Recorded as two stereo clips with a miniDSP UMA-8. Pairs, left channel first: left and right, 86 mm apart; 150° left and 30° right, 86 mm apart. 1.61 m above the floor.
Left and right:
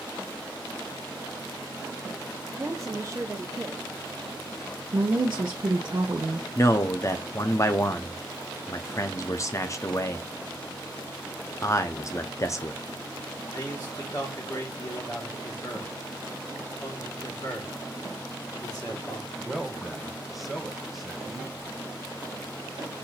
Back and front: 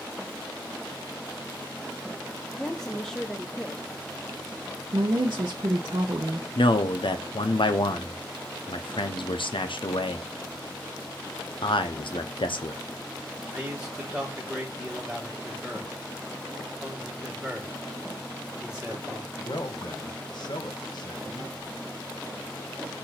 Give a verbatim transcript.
That's to make sure that he kicks. My legs was pretty tattling. No, that one by one, my friends were snatched away. I was left desolate. I used to talk a great deal about it with her. Only with her. He said, well then, sell it.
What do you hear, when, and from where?
2.6 s a woman speaking: 125° right, 0.5 m
4.9 s a woman speaking: 50° right, 0.6 m
6.5 s a man speaking: 145° left, 0.6 m
13.5 s a man speaking: 50° left, 1.6 m
19.4 s a man speaking: straight behind, 0.9 m